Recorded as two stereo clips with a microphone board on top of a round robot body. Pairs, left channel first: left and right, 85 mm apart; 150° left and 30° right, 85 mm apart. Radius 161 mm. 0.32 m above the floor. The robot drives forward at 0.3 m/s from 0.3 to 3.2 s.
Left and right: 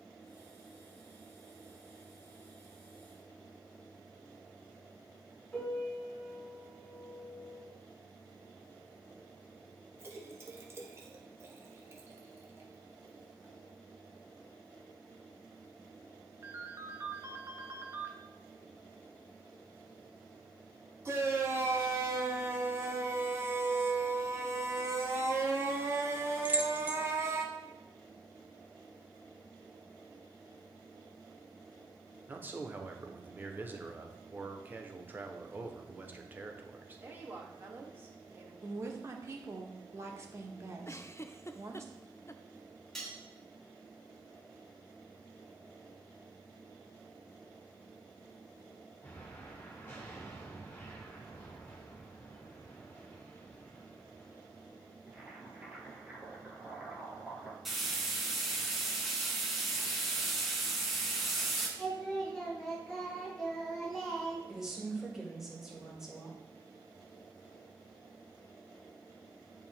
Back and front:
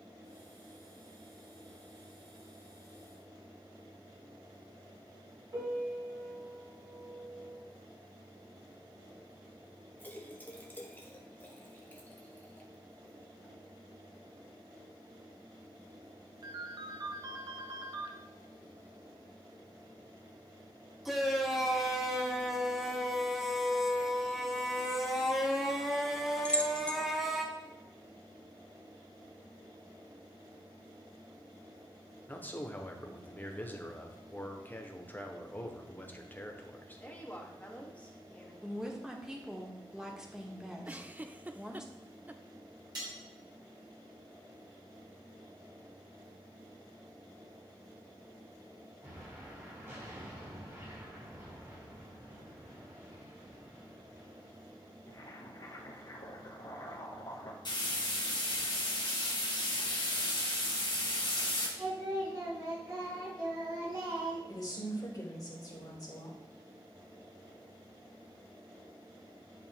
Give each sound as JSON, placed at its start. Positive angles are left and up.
{"t": 5.5, "sound": "a piano", "azimuth_deg": 10, "distance_m": 4.0}
{"t": 10.0, "sound": "a splash", "azimuth_deg": -145, "distance_m": 1.5}
{"t": 16.4, "sound": "a ringtone", "azimuth_deg": -40, "distance_m": 1.2}
{"t": 21.1, "sound": "a shout", "azimuth_deg": -115, "distance_m": 1.7}
{"t": 26.4, "sound": "keys jangling", "azimuth_deg": -150, "distance_m": 0.9}
{"t": 32.3, "sound": "a man speaking", "azimuth_deg": -150, "distance_m": 1.3}
{"t": 37.0, "sound": "a woman speaking", "azimuth_deg": -145, "distance_m": 1.9}
{"t": 38.6, "sound": "a woman speaking", "azimuth_deg": -110, "distance_m": 1.6}
{"t": 40.9, "sound": "a giggle", "azimuth_deg": 40, "distance_m": 0.5}
{"t": 43.0, "sound": "cutlery clinking", "azimuth_deg": 5, "distance_m": 2.5}
{"t": 49.0, "sound": "an explosion", "azimuth_deg": 25, "distance_m": 3.0}
{"t": 55.1, "sound": "boiling", "azimuth_deg": -165, "distance_m": 1.8}
{"t": 57.6, "sound": "frying", "azimuth_deg": 180, "distance_m": 2.0}
{"t": 61.8, "sound": "singing", "azimuth_deg": 5, "distance_m": 3.5}
{"t": 64.5, "sound": "a woman speaking", "azimuth_deg": -175, "distance_m": 3.0}